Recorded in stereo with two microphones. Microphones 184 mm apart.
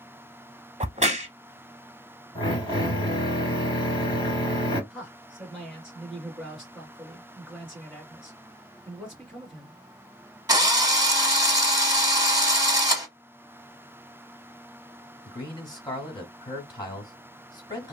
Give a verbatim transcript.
Ha, said my aunt, knitting her brows thoughtfully and glancing at Agnes. And what's become of him? The green and scarlet of curved tiles spread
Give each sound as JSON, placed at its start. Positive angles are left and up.
{"t": 0.8, "sound": "a crack", "side_deg": -40, "distance_m": 0.8}
{"t": 2.4, "sound": "a drill", "side_deg": 25, "distance_m": 2.0}
{"t": 4.9, "sound": "a man speaking", "side_deg": 0, "distance_m": 2.5}
{"t": 10.5, "sound": "a drill", "side_deg": -20, "distance_m": 0.9}
{"t": 15.2, "sound": "a man speaking", "side_deg": 20, "distance_m": 1.2}